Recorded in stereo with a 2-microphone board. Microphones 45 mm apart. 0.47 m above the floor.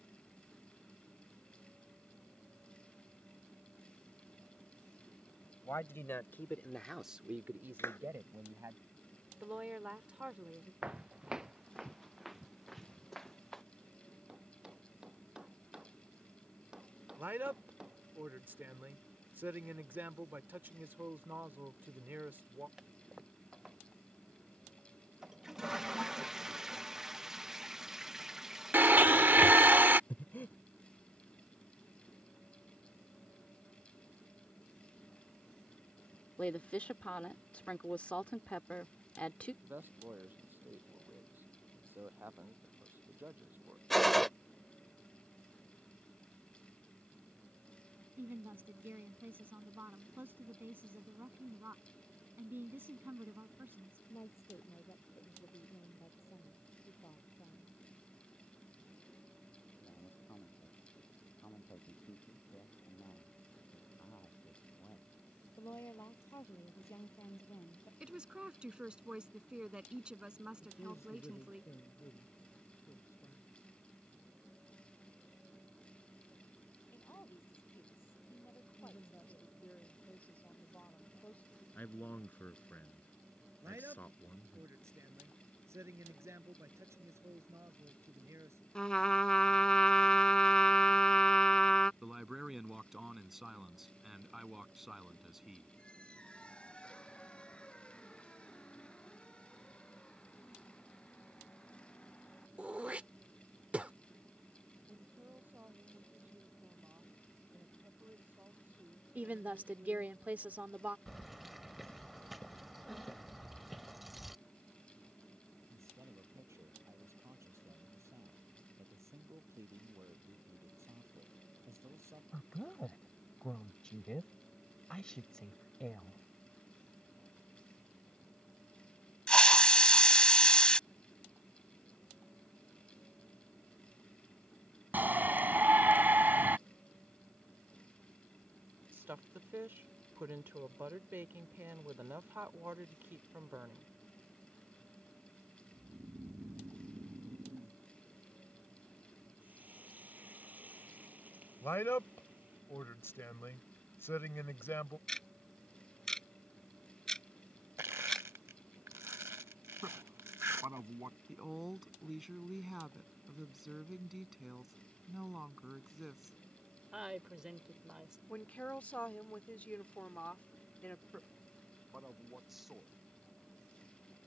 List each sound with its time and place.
5.7 s a man speaking: 65° left (ahead or behind); by 8.8 s 75° right (ahead or behind)
7.8 s a clap: 60° left (ahead or behind)
9.4 s a woman speaking: 25° right (ahead or behind)
10.8 s footsteps: 25° right (ahead or behind); by 13.6 s 10° left (ahead or behind)
14.3 s a thud: 20° right (ahead or behind)
17.2 s a man speaking: 45° right (ahead or behind)
22.8 s a toilet flushing: 10° right (ahead or behind)
28.7 s a blender: 45° right (ahead or behind)
30.1 s breathing: 45° left (ahead or behind)
36.4 s a woman speaking: 30° left (ahead or behind)
39.6 s a man speaking: 45° right (ahead or behind)
43.9 s a gunshot: 5° left (ahead or behind)
48.2 s a woman speaking: 50° right (ahead or behind)
54.1 s a woman speaking: 70° left (ahead or behind)
59.8 s a man speaking: 55° left (ahead or behind)
65.6 s a woman speaking: 85° left
68.0 s a woman speaking: 20° right (ahead or behind)
70.6 s a man speaking: 80° left
76.9 s a woman speaking: 55° left (ahead or behind)
78.8 s a woman speaking: 30° left (ahead or behind)
81.8 s a man speaking: 40° left (ahead or behind)
83.6 s a man speaking: 80° right
88.8 s a trumpet: 15° left (ahead or behind)
92.0 s a man speaking: 5° right (ahead or behind)
95.8 s a squeak: 25° left (ahead or behind)
102.6 s throat clearing: 25° right (ahead or behind)
104.9 s a woman speaking: 40° right (ahead or behind)
109.2 s a woman speaking: 35° right (ahead or behind)
111.1 s keys jangling: centre (ahead or behind)
115.7 s a man speaking: 85° right
122.3 s a woman speaking: 20° left (ahead or behind)
129.3 s a hiss: 20° left (ahead or behind)
134.9 s a shout: 40° right (ahead or behind)
138.9 s a woman speaking: 50° right (ahead or behind)
145.7 s snoring: 80° right
149.4 s frying: 35° right (ahead or behind)
151.6 s a man speaking: 60° left (ahead or behind)
155.1 s ticking: 10° left (ahead or behind)
157.8 s crushing: 75° right (ahead or behind)
159.8 s a man speaking: 65° right (ahead or behind)
161.3 s a woman speaking: 5° right (ahead or behind)
166.9 s a woman speaking: 15° right (ahead or behind)
168.3 s a woman speaking: 35° left (ahead or behind)
171.1 s a man speaking: 5° right (ahead or behind)